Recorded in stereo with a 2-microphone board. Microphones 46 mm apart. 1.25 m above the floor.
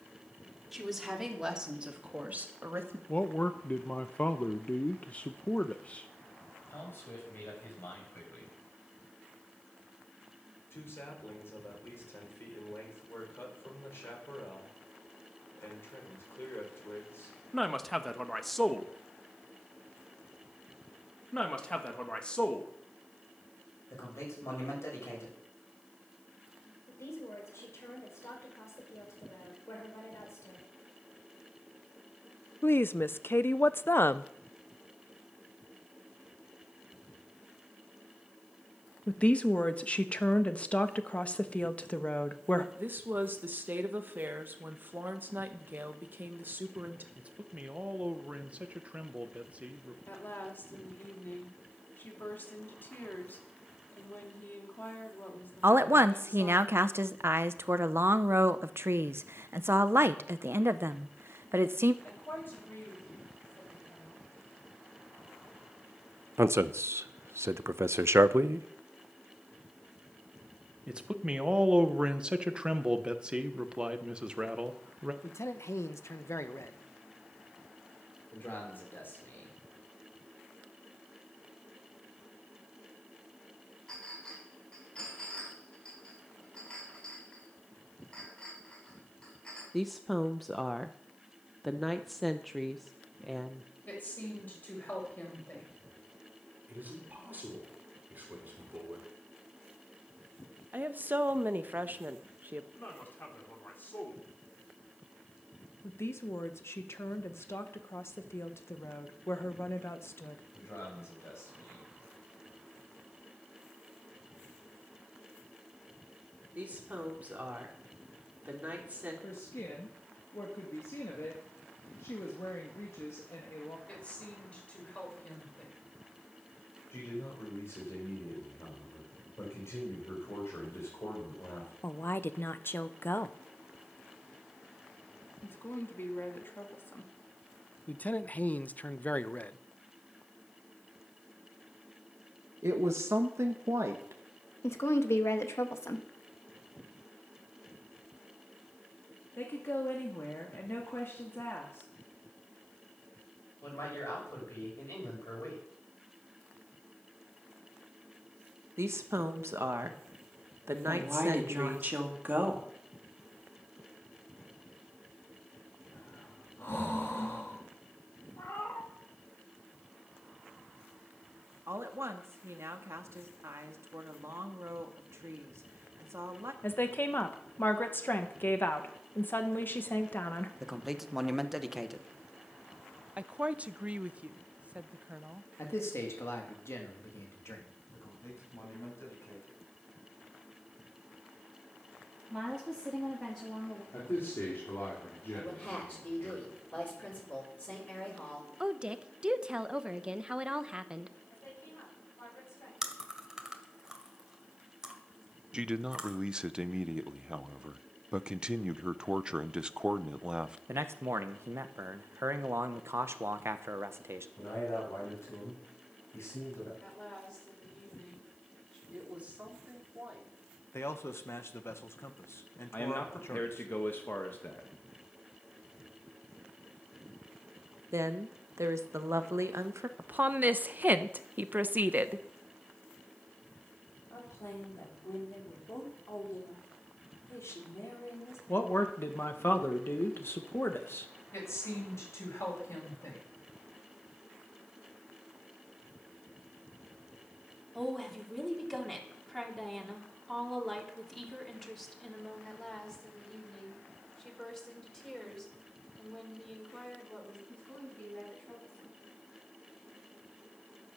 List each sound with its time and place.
0.7 s a woman speaking: centre (ahead or behind), 3.5 m; by 3.0 s 65° right (ahead or behind), 1.7 m
3.1 s a man speaking: 30° left (ahead or behind), 0.6 m
6.7 s a man speaking: 55° left (ahead or behind), 6.5 m
10.7 s a man speaking: 60° left (ahead or behind), 4.5 m
17.5 s a man speaking: 5° left (ahead or behind), 1.1 m
21.3 s a man speaking: 20° left (ahead or behind), 1.8 m
23.9 s a man speaking: 85° left, 7 m
26.9 s a woman speaking: 85° left, 5.5 m
32.6 s a woman speaking: 55° left (ahead or behind), 0.5 m
39.1 s a woman speaking: 30° left (ahead or behind), 1.0 m
42.8 s a woman speaking: 45° right (ahead or behind), 1.4 m
47.1 s a man speaking: 30° right (ahead or behind), 1.0 m
50.1 s a woman speaking: 45° left (ahead or behind), 2.5 m
55.6 s a woman speaking: 60° right (ahead or behind), 0.7 m
62.0 s a woman speaking: 50° left (ahead or behind), 7.5 m
66.4 s a man speaking: 70° right (ahead or behind), 0.6 m
70.9 s a man speaking: 20° right (ahead or behind), 1.1 m
75.2 s a man speaking: 80° left, 1.0 m
78.3 s a man speaking: 50° left (ahead or behind), 4.5 m
83.9 s a clink: 20° left (ahead or behind), 8 m
89.7 s a woman speaking: centre (ahead or behind), 0.5 m
93.8 s a woman speaking: 40° left (ahead or behind), 5 m
96.7 s a man speaking: 40° right (ahead or behind), 4.5 m
100.7 s a woman speaking: 40° right (ahead or behind), 0.9 m
102.8 s a man speaking: 45° left (ahead or behind), 3.5 m
105.8 s a woman speaking: 65° left (ahead or behind), 1.2 m
110.5 s a man speaking: 70° left (ahead or behind), 8 m
116.5 s a woman speaking: 35° right (ahead or behind), 3.5 m
119.2 s a woman speaking: 85° left, 1.9 m
123.9 s a woman speaking: 25° left (ahead or behind), 6.5 m
126.9 s a man speaking: 90° left, 4 m
131.8 s a woman speaking: 50° left (ahead or behind), 0.8 m
135.4 s a woman speaking: 50° left (ahead or behind), 1.6 m
137.9 s a man speaking: 35° left (ahead or behind), 0.5 m
142.6 s a woman speaking: 85° right, 0.9 m
144.6 s a woman speaking: 75° left (ahead or behind), 1.6 m
149.4 s a woman speaking: 60° left (ahead or behind), 1.9 m
153.6 s a man speaking: 85° left, 7 m
158.8 s a woman speaking: 70° right (ahead or behind), 1.4 m
160.9 s a woman speaking: 40° right (ahead or behind), 2.5 m
165.9 s breathing: 60° left (ahead or behind), 3 m
168.4 s a cat meowing: 65° left (ahead or behind), 2.5 m
171.7 s a woman speaking: 70° right (ahead or behind), 1.7 m
176.6 s a woman speaking: 45° left (ahead or behind), 1.4 m
180.6 s a man speaking: 5° right (ahead or behind), 1.2 m
183.2 s a woman speaking: 30° right (ahead or behind), 0.6 m
185.6 s a man speaking: 70° left (ahead or behind), 2.5 m
187.9 s a man speaking: 75° left (ahead or behind), 7 m
192.3 s a woman speaking: 10° left (ahead or behind), 2.5 m
193.9 s a man speaking: 55° left (ahead or behind), 4 m
195.3 s a woman speaking: 35° left (ahead or behind), 5 m
198.6 s a woman speaking: 20° right (ahead or behind), 0.9 m
201.3 s a woman speaking: 70° left (ahead or behind), 8.5 m
202.8 s chewing: 10° right (ahead or behind), 1.9 m
205.5 s a man speaking: 20° right (ahead or behind), 0.6 m
210.7 s a man speaking: 65° right (ahead or behind), 1.0 m
214.4 s a man speaking: 85° left, 6.5 m
216.8 s a woman speaking: 25° left (ahead or behind), 4 m
218.9 s a woman speaking: 30° right (ahead or behind), 3.5 m
220.7 s a man speaking: 65° left (ahead or behind), 1.3 m
222.7 s a man speaking: 50° left (ahead or behind), 1.5 m
227.9 s a woman speaking: 85° right, 0.9 m
230.0 s a woman speaking: 40° right (ahead or behind), 0.8 m
234.1 s a woman speaking: 80° left, 4 m
238.5 s a man speaking: 55° left (ahead or behind), 1.6 m
241.3 s a woman speaking: 85° left, 7 m
247.8 s a woman speaking: 5° left (ahead or behind), 3 m
252.4 s a woman speaking: 15° left (ahead or behind), 4.5 m
257.5 s a woman speaking: 30° left (ahead or behind), 8 m